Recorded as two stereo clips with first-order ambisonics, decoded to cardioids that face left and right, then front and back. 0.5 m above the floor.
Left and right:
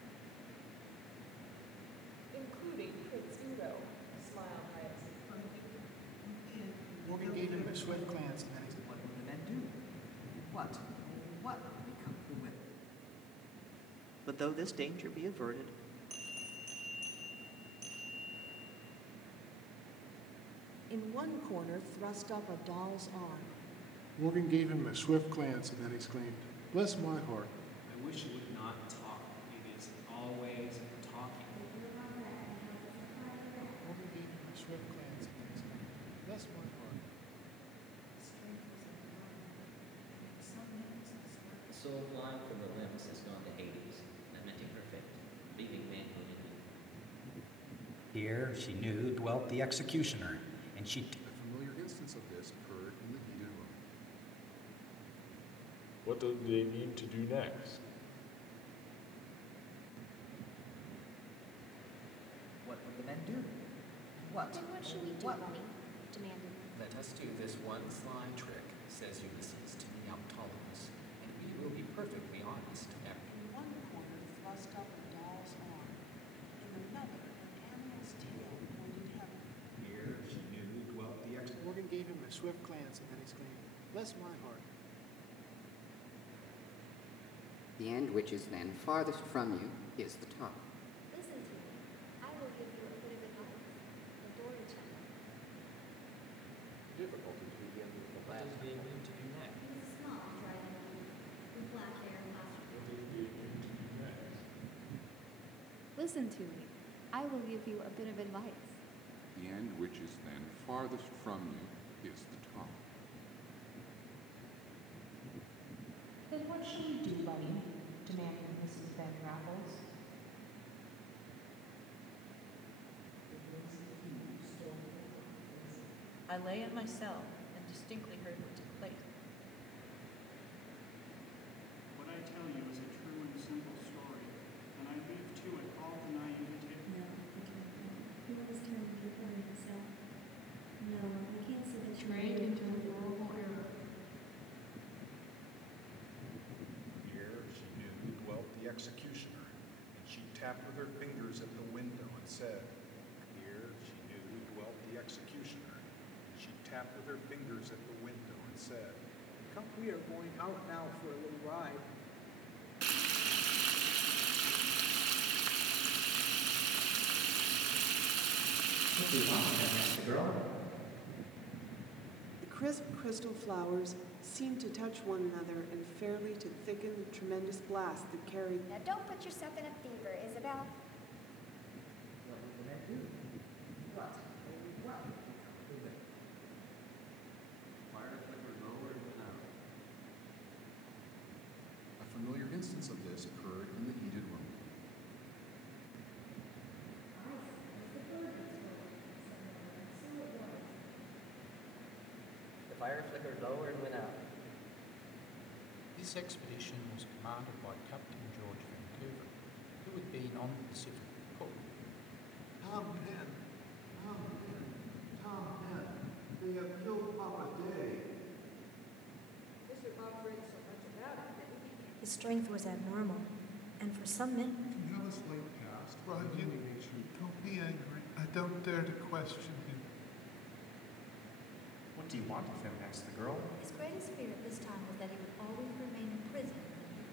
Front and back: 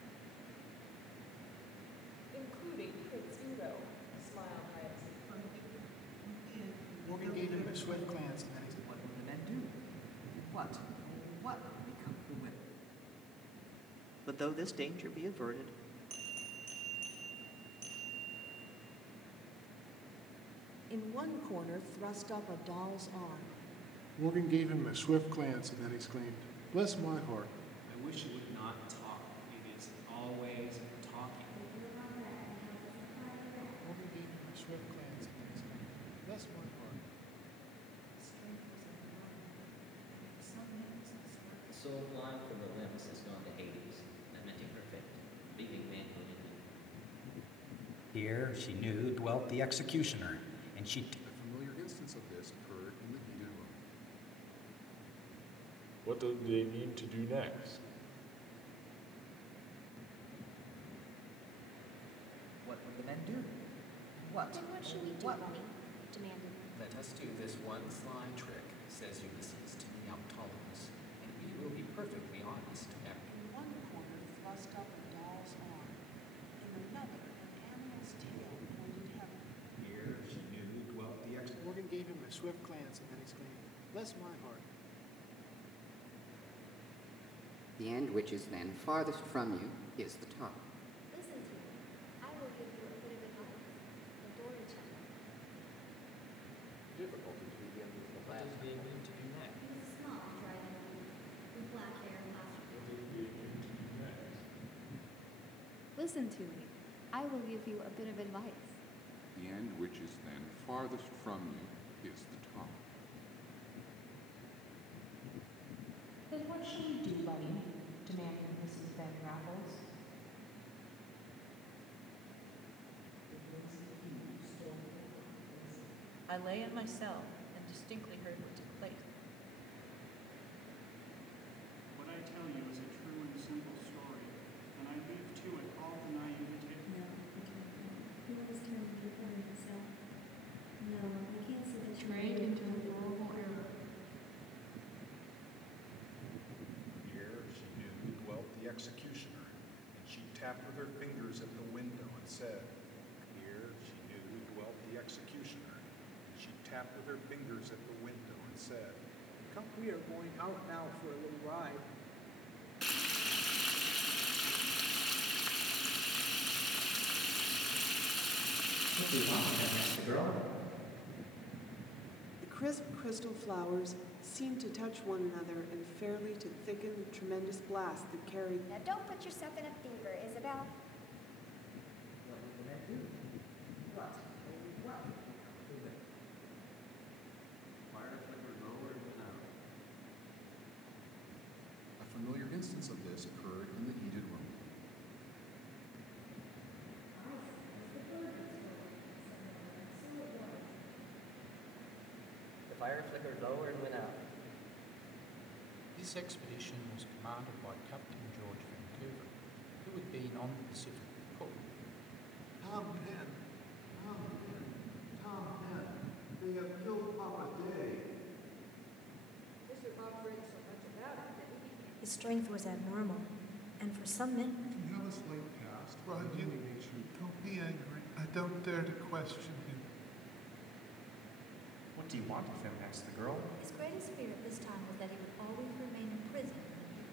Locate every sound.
2.3 s a woman speaking: 100° right, 1.9 m; by 5.2 s 55° right, 2.5 m
5.3 s a man speaking: 140° left, 5.5 m
7.0 s a man speaking: 75° right, 2.5 m
8.8 s a man speaking: straight behind, 3.5 m
14.3 s a man speaking: 100° right, 0.7 m
16.1 s a bell: 150° right, 7.5 m
20.9 s a woman speaking: 115° right, 1.5 m
24.2 s a man speaking: 135° right, 0.7 m
27.9 s a man speaking: 170° left, 4.5 m
31.5 s a woman speaking: 130° right, 6 m
33.8 s a man speaking: 145° right, 2.0 m
38.1 s a woman speaking: 170° left, 6 m
41.7 s a man speaking: 100° right, 5.5 m
48.1 s a man speaking: 5° left, 1.1 m
51.2 s a man speaking: 55° right, 1.2 m
56.0 s a man speaking: 140° left, 1.6 m
62.6 s a man speaking: 165° right, 2.5 m
64.5 s a woman speaking: 155° right, 1.7 m
66.7 s a man speaking: 90° right, 2.5 m
73.3 s a woman speaking: 150° left, 3 m
79.8 s a man speaking: 135° right, 4.5 m
81.6 s a man speaking: 70° right, 0.8 m
87.8 s a man speaking: 115° left, 0.8 m
91.1 s a woman speaking: 105° right, 2 m
96.9 s a man speaking: 80° right, 1.5 m
98.2 s a man speaking: 30° right, 1.8 m
99.6 s a woman speaking: 140° left, 5.5 m
102.7 s a man speaking: 80° right, 8.5 m
106.0 s a woman speaking: 80° right, 0.7 m
109.3 s a man speaking: 95° right, 0.7 m
116.3 s a woman speaking: 95° right, 2.5 m
123.3 s a woman speaking: 105° right, 8 m
126.3 s a woman speaking: 170° right, 2.5 m
131.9 s a man speaking: 160° left, 4 m
136.9 s a woman speaking: 50° right, 7.5 m
141.9 s a woman speaking: 175° left, 4 m
147.0 s a man speaking: 100° right, 2.5 m
153.3 s a man speaking: 165° left, 1.6 m
159.8 s a woman speaking: 150° left, 1.4 m
162.8 s frying: 100° right, 1.3 m
169.0 s a man speaking: 120° right, 7.5 m
172.4 s a woman speaking: 90° right, 1.1 m
178.7 s a woman speaking: 45° left, 1.2 m
182.2 s a man speaking: 45° right, 8.5 m
187.8 s a man speaking: 90° right, 3.5 m
192.0 s a man speaking: 145° right, 2 m
197.1 s a woman speaking: 100° right, 6.5 m
202.7 s a man speaking: 165° right, 2.5 m
205.9 s a man speaking: 110° left, 1.4 m
212.6 s a man speaking: 110° left, 1.6 m
214.0 s a man speaking: 65° right, 4 m
219.7 s a woman speaking: 145° left, 2.5 m
222.0 s a woman speaking: 115° right, 1.7 m
224.6 s a man speaking: 125° left, 3.5 m
226.1 s a man speaking: 110° left, 1.5 m
232.0 s a man speaking: 175° left, 3 m
233.6 s a woman speaking: straight behind, 2 m